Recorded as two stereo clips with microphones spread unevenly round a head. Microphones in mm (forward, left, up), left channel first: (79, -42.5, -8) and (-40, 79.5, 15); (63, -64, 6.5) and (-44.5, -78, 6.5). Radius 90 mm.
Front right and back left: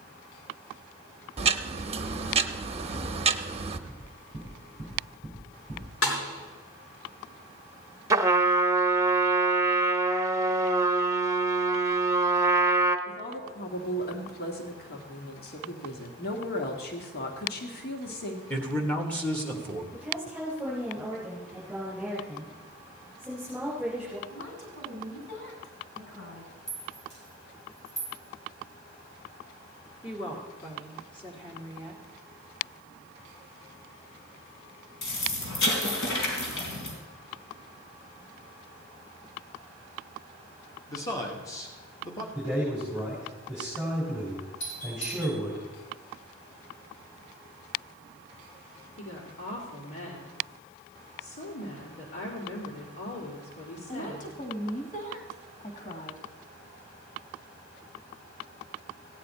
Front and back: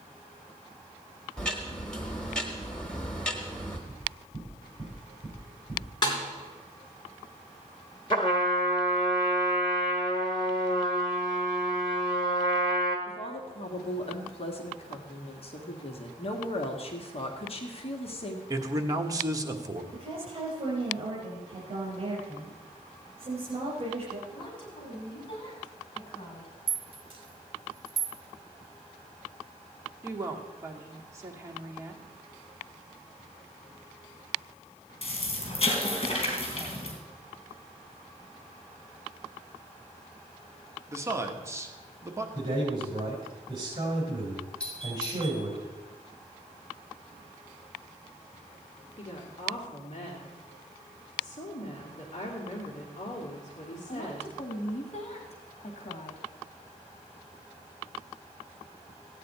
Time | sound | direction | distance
1.4 | ticking | 90° left | 0.8 m
3.9 | knocking | 115° right | 4.5 m
6.0 | a snare drum | 40° right | 4 m
8.1 | a trumpet | 70° left | 0.9 m
13.1 | a woman speaking | 25° right | 1.7 m
18.5 | a man speaking | 120° right | 1.5 m
19.9 | a woman speaking | 135° right | 4.5 m
24.3 | a woman speaking | 40° right | 7.5 m
26.7 | a rattle | 135° right | 2 m
30.0 | a woman speaking | 110° right | 2.0 m
35.0 | an explosion | 25° right | 4 m
40.9 | a man speaking | 110° right | 1.4 m
42.4 | a man speaking | 120° right | 4.5 m
44.6 | a doorbell | 75° right | 5 m
49.0 | a woman speaking | 35° right | 2.5 m
53.9 | a woman speaking | 10° right | 2.0 m